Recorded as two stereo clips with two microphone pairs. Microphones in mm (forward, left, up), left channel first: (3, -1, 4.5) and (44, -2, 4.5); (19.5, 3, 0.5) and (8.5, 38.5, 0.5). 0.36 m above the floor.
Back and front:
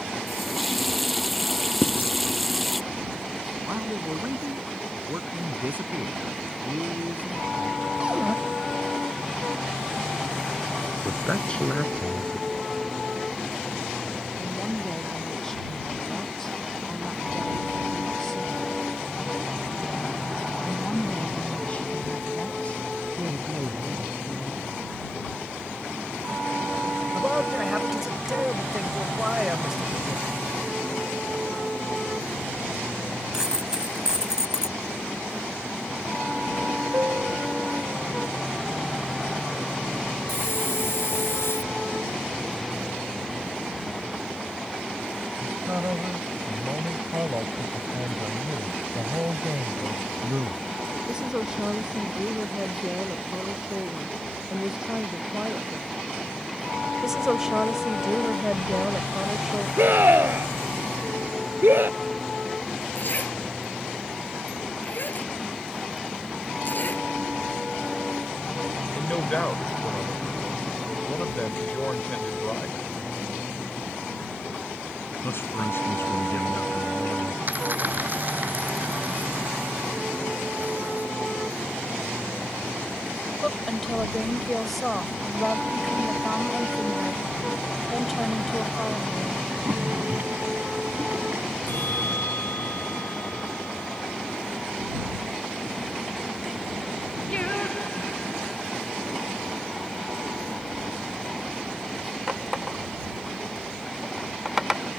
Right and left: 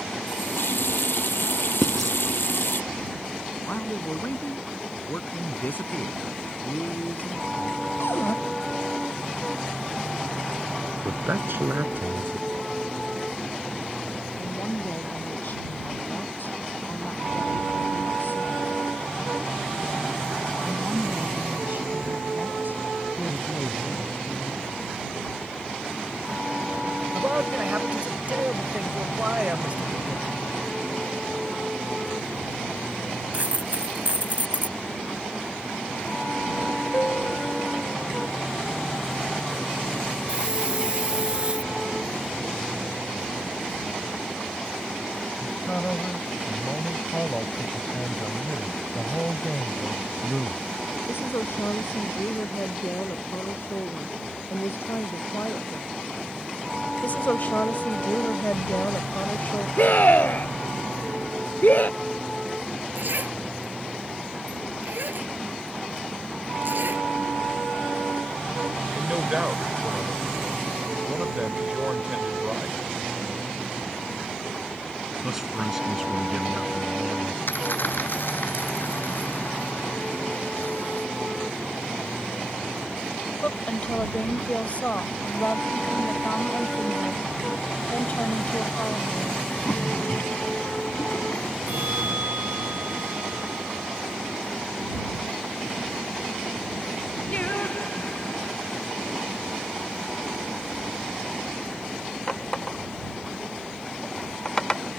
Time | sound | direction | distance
0.3 | a running tap | 90° right | ?
1.8 | writing | 150° right | ?
3.6 | a man speaking | 40° right | ?
8.0 | a cupboard door | 65° right | ?
11.1 | a man speaking | 115° left | ?
14.4 | a woman speaking | 105° right | ?
20.6 | a woman speaking | 125° left | ?
23.2 | a woman speaking | 30° right | ?
27.1 | a man speaking | 75° left | ?
33.3 | a dropped coin | 70° left | ?
36.9 | a piano | 30° right | ?
40.3 | a hiss | 170° left | ?
45.4 | a man speaking | 15° right | ?
51.1 | a woman speaking | 75° right | ?
57.0 | a woman speaking | 75° right | ?
59.8 | a scream | 35° right | ?
63.0 | a zipper | 140° left | ?
68.9 | a man speaking | 140° left | ?
75.2 | a man speaking | 170° right | ?
77.5 | a dropped coin | 45° right | ?
83.4 | a woman speaking | 95° right | ?
89.5 | a splash | 35° right | ?
91.7 | a bell | 150° left | ?
97.3 | singing | 120° right | ?
102.3 | a running tap | 55° right | ?